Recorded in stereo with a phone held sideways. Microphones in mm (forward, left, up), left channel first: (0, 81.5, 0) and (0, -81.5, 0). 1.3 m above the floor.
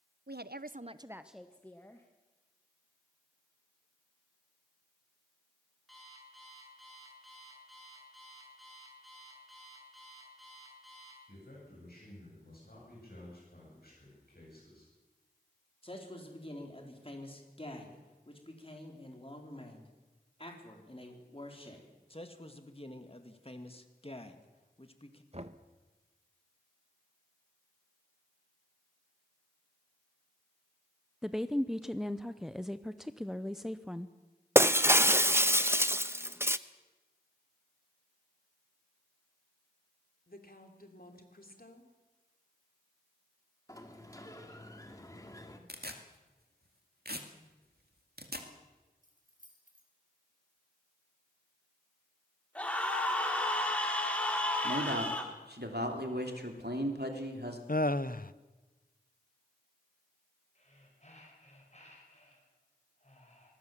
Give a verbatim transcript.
We had ever so much about Shakespeare. The effect of machinery must not be judged by the restricted cases. Such was the beginning of the famous gag, which became and long remained afterward in a worse shape. Such was the beginning of the famous gag, which became... The bathing beach at Nantucket is a particularly safe one. The Count of Monte Cristo? No doubt, she devoutly wished her plain, pudgy husband... Uh.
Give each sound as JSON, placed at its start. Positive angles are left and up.
{"t": 0.3, "sound": "a woman speaking", "side_deg": -75, "distance_m": 0.9}
{"t": 5.9, "sound": "an alarm clock", "side_deg": 0, "distance_m": 7.0}
{"t": 11.3, "sound": "a man speaking", "side_deg": 70, "distance_m": 9.5}
{"t": 15.8, "sound": "a man speaking", "side_deg": 35, "distance_m": 4.0}
{"t": 22.1, "sound": "a man speaking", "side_deg": 35, "distance_m": 1.9}
{"t": 25.3, "sound": "knocking", "side_deg": -40, "distance_m": 0.9}
{"t": 31.2, "sound": "a woman speaking", "side_deg": 0, "distance_m": 0.7}
{"t": 34.5, "sound": "breaking glass", "side_deg": -15, "distance_m": 0.5}
{"t": 40.3, "sound": "a woman speaking", "side_deg": 65, "distance_m": 3.0}
{"t": 43.7, "sound": "a sliding door", "side_deg": 20, "distance_m": 2.0}
{"t": 45.7, "sound": "tearing paper", "side_deg": -75, "distance_m": 2.5}
{"t": 49.0, "sound": "keys jangling", "side_deg": -60, "distance_m": 3.5}
{"t": 52.5, "sound": "a scream", "side_deg": 10, "distance_m": 4.5}
{"t": 54.6, "sound": "a man speaking", "side_deg": -85, "distance_m": 3.0}
{"t": 57.7, "sound": "laughter", "side_deg": 60, "distance_m": 0.7}
{"t": 60.5, "sound": "breathing", "side_deg": 45, "distance_m": 4.5}